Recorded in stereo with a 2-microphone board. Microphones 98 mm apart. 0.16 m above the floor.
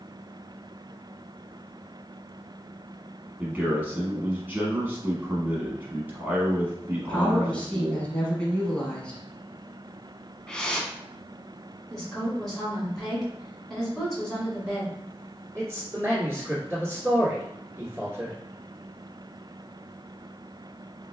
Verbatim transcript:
The garrison was generously permitted to retire with the, the power of steam has never been utilized. His coat was hung on a peg, and his boots was under the bed. It's the manuscript of a story, he faltered.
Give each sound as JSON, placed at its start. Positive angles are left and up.
{"t": 3.4, "sound": "a man speaking", "side_deg": -20, "distance_m": 1.0}
{"t": 7.0, "sound": "a woman speaking", "side_deg": 10, "distance_m": 1.0}
{"t": 10.5, "sound": "a whoosh", "side_deg": 10, "distance_m": 0.6}
{"t": 11.9, "sound": "a woman speaking", "side_deg": 5, "distance_m": 1.6}
{"t": 15.6, "sound": "a man speaking", "side_deg": -25, "distance_m": 2.0}